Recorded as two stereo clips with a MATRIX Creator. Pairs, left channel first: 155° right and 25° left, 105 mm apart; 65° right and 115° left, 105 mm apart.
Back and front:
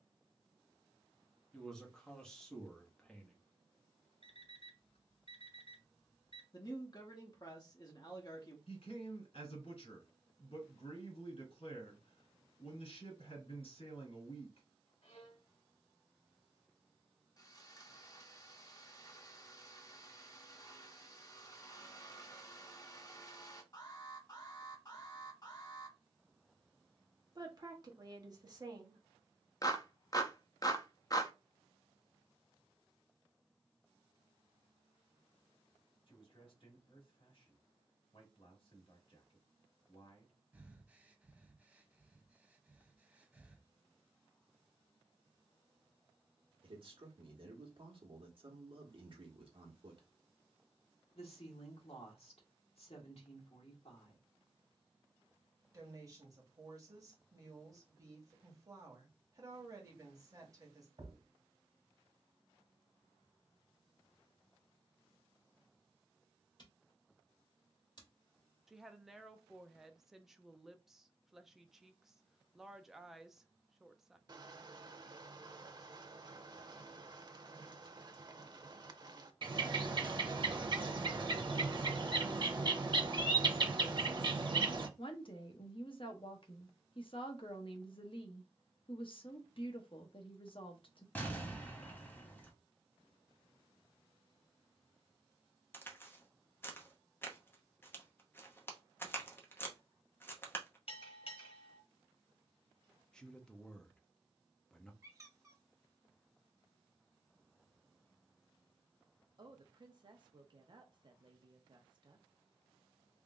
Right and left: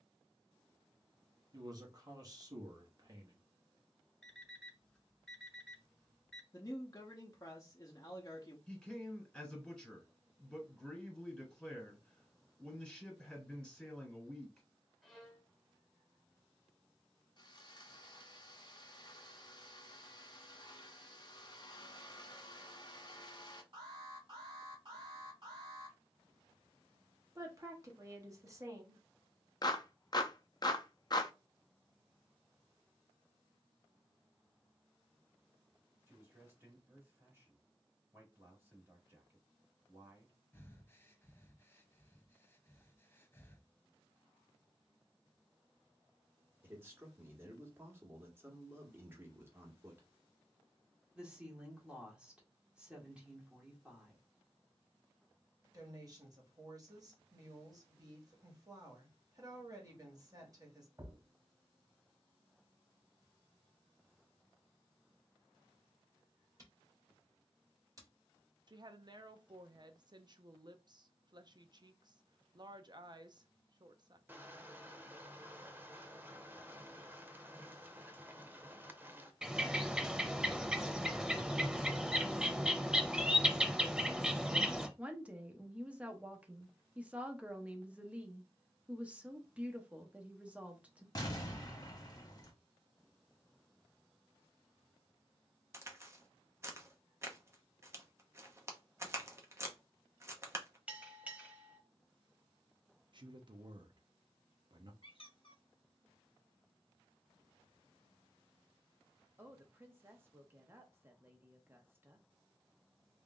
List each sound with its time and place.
1.5 s a man speaking: 125° left, 1.1 m
4.2 s an alarm clock: 155° right, 2 m
6.5 s a man speaking: 120° right, 0.7 m
8.7 s a man speaking: 155° right, 2.5 m
15.0 s a violin: 155° right, 1.0 m
17.4 s sawing: 110° right, 0.8 m
23.7 s an alarm: 150° left, 2 m
27.4 s a woman speaking: 60° left, 1.0 m
29.6 s a clap: 110° right, 0.5 m
36.1 s a man speaking: straight behind, 2.0 m
40.5 s breathing: 35° right, 0.6 m
46.6 s a man speaking: 45° left, 1.3 m
51.1 s a woman speaking: 170° right, 1.6 m
55.7 s a woman speaking: 70° left, 1.4 m
61.0 s a thud: 50° left, 1.4 m
66.6 s a camera shutter: 160° left, 2 m
68.7 s a woman speaking: 110° left, 0.5 m
74.3 s crushing: 50° left, 0.5 m
79.4 s a bird: 35° left, 0.6 m
85.0 s a woman speaking: 170° right, 0.7 m
91.2 s an explosion: 90° right, 1.3 m
95.7 s a crack: 150° left, 0.8 m
100.9 s a bell: 170° right, 1.2 m
103.1 s a man speaking: 125° left, 0.6 m
105.0 s a squeak: 35° right, 0.7 m
109.4 s a woman speaking: 50° left, 0.8 m